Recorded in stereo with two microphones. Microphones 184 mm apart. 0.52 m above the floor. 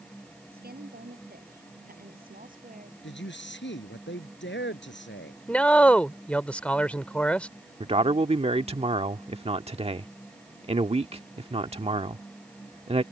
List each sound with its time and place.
0.5 s a woman speaking: 60° right (ahead or behind); by 2.9 s 50° right (ahead or behind)
3.0 s a man speaking: 85° left
5.5 s a man speaking: 5° left (ahead or behind)
7.8 s a man speaking: 35° right (ahead or behind)